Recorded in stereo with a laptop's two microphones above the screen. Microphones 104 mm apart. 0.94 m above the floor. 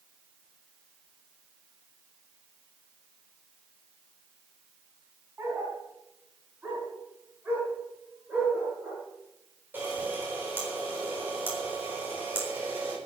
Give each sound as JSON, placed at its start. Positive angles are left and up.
{"t": 5.4, "sound": "a dog barking", "side_deg": -20, "distance_m": 4.0}
{"t": 9.7, "sound": "a camera shutter", "side_deg": -20, "distance_m": 4.0}